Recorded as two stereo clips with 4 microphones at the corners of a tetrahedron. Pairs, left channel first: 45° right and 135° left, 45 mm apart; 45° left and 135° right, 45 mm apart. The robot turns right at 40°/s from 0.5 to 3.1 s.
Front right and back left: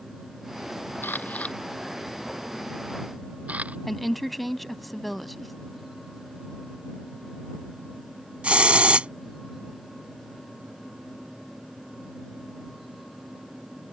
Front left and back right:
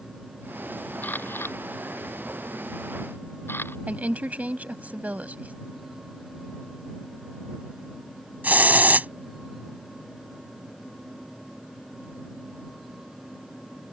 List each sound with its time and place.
1.0 s a camera shutter: 5° right; by 3.8 s 80° left
3.9 s a woman speaking: 130° right
8.4 s a hiss: 170° right